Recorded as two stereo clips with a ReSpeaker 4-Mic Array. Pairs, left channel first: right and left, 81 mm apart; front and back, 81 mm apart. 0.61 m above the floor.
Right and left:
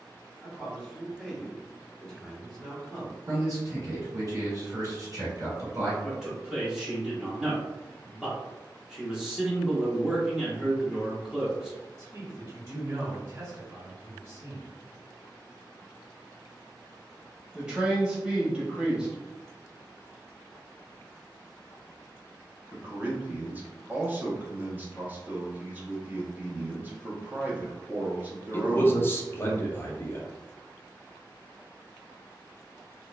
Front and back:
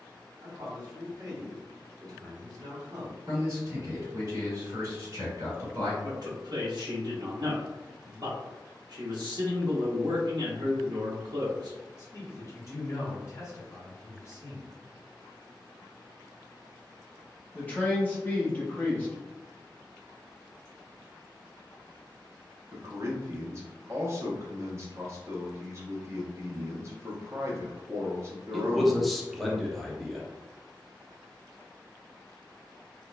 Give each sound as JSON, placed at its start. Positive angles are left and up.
{"t": 0.4, "sound": "a man speaking", "azimuth_deg": 180, "distance_m": 1.8}
{"t": 3.3, "sound": "a man speaking", "azimuth_deg": 130, "distance_m": 1.7}
{"t": 6.0, "sound": "a man speaking", "azimuth_deg": 170, "distance_m": 1.0}
{"t": 12.0, "sound": "a man speaking", "azimuth_deg": 45, "distance_m": 1.0}
{"t": 17.5, "sound": "a man speaking", "azimuth_deg": 35, "distance_m": 1.0}
{"t": 22.7, "sound": "a man speaking", "azimuth_deg": 150, "distance_m": 0.8}
{"t": 28.5, "sound": "a man speaking", "azimuth_deg": -90, "distance_m": 0.6}